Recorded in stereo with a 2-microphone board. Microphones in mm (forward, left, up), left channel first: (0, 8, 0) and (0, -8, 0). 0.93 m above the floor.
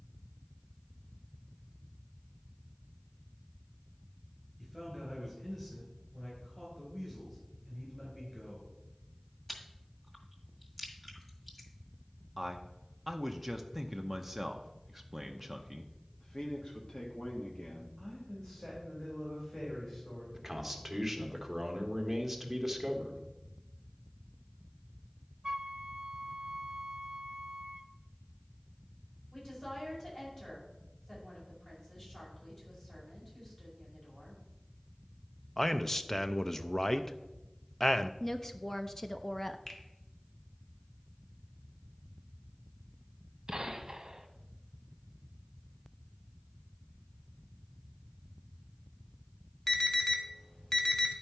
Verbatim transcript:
He found out I was innocent when I caught the weasels, and he let me go. I... I was just thinking of myself, explained Chunky. Phoenix would take wing again. I've been set in the middle of a fairy story. The constitution of the corona remains to be discovered. We desire to enter, said one of the princes sharply to a servant who stood near the door. I understand what is right, and... Nooks warmed to the aura.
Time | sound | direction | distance
4.6 | a man speaking | 10° left (ahead or behind) | 4.5 m
9.5 | chewing | 5° left (ahead or behind) | 1.7 m
12.4 | a man speaking | 5° right (ahead or behind) | 0.6 m
16.2 | a man speaking | 70° left (ahead or behind) | 1.5 m
18.0 | a man speaking | 50° left (ahead or behind) | 3 m
20.3 | a man speaking | 10° right (ahead or behind) | 1.4 m
25.4 | a flute | 55° right (ahead or behind) | 0.8 m
29.3 | a woman speaking | 40° left (ahead or behind) | 5 m
35.6 | a man speaking | 20° left (ahead or behind) | 0.5 m
38.2 | a woman speaking | 30° left (ahead or behind) | 0.6 m
39.7 | a finger snap | 40° left (ahead or behind) | 1.3 m
43.5 | a gunshot | 50° right (ahead or behind) | 0.9 m
49.7 | an alarm | 35° left (ahead or behind) | 1.2 m